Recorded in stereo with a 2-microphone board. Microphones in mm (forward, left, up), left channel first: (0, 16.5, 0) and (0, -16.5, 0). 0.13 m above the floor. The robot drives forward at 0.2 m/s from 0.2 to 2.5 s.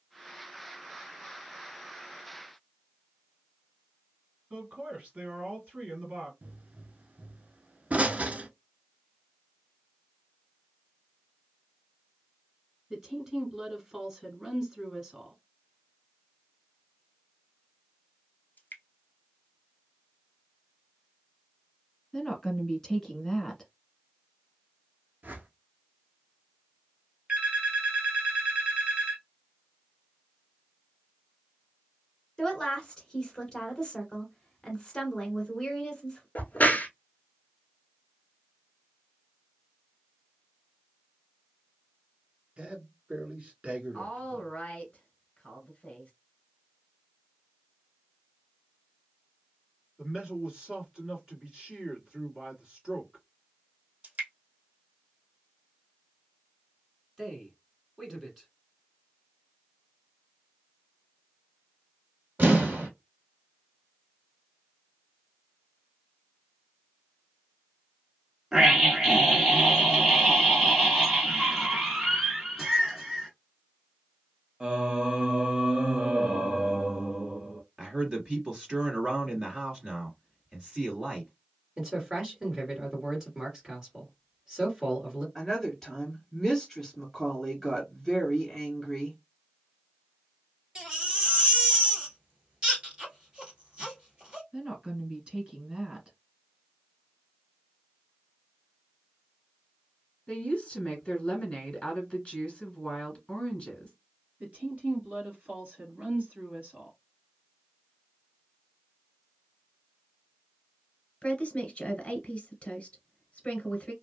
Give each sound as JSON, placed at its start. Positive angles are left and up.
{"t": 4.5, "sound": "a man speaking", "side_deg": -40, "distance_m": 2.0}
{"t": 6.4, "sound": "a pop", "side_deg": -45, "distance_m": 0.6}
{"t": 12.9, "sound": "a woman speaking", "side_deg": -15, "distance_m": 1.3}
{"t": 18.6, "sound": "dripping", "side_deg": 60, "distance_m": 0.8}
{"t": 22.1, "sound": "a woman speaking", "side_deg": 15, "distance_m": 1.0}
{"t": 25.2, "sound": "a whoosh", "side_deg": -60, "distance_m": 0.8}
{"t": 27.3, "sound": "a phone ringing", "side_deg": -40, "distance_m": 1.6}
{"t": 32.4, "sound": "a woman speaking", "side_deg": 15, "distance_m": 1.3}
{"t": 36.4, "sound": "a crack", "side_deg": 50, "distance_m": 0.7}
{"t": 42.6, "sound": "a man speaking", "side_deg": -35, "distance_m": 1.4}
{"t": 43.9, "sound": "a woman speaking", "side_deg": 25, "distance_m": 1.3}
{"t": 50.0, "sound": "a man speaking", "side_deg": -15, "distance_m": 1.9}
{"t": 54.0, "sound": "dripping", "side_deg": -45, "distance_m": 1.6}
{"t": 57.2, "sound": "a man speaking", "side_deg": -5, "distance_m": 1.3}
{"t": 62.4, "sound": "an explosion", "side_deg": -55, "distance_m": 1.9}
{"t": 68.5, "sound": "a scream", "side_deg": -10, "distance_m": 1.6}
{"t": 74.6, "sound": "singing", "side_deg": -20, "distance_m": 0.7}
{"t": 77.8, "sound": "a man speaking", "side_deg": -20, "distance_m": 2.0}
{"t": 81.8, "sound": "a man speaking", "side_deg": -10, "distance_m": 1.9}
{"t": 85.3, "sound": "a woman speaking", "side_deg": 0, "distance_m": 1.9}
{"t": 90.8, "sound": "a baby crying", "side_deg": -30, "distance_m": 1.7}
{"t": 94.5, "sound": "a woman speaking", "side_deg": -30, "distance_m": 1.7}
{"t": 100.3, "sound": "a woman speaking", "side_deg": 20, "distance_m": 1.5}
{"t": 104.4, "sound": "a woman speaking", "side_deg": -40, "distance_m": 1.9}
{"t": 111.2, "sound": "a woman speaking", "side_deg": 25, "distance_m": 1.4}